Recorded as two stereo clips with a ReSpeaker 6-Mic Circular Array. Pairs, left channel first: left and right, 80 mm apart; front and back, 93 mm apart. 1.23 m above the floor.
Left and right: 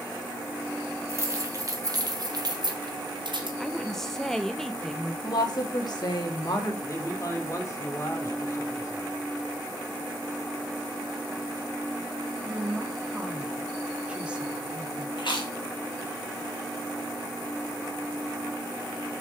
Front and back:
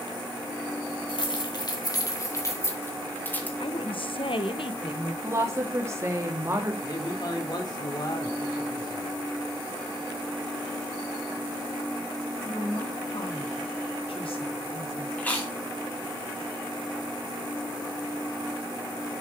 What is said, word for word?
I wouldn't say anything. The philosophers say moderate. Maybe find once in a while.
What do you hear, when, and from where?
1.1 s keys jangling: 30° right, 1.9 m; by 3.5 s 70° right, 2.5 m
3.6 s a woman speaking: 5° left, 1.0 m
5.2 s a woman speaking: 120° left, 2.5 m
6.8 s a man speaking: 40° left, 3 m
12.4 s a woman speaking: 10° right, 2.5 m
15.2 s chewing: 70° left, 3 m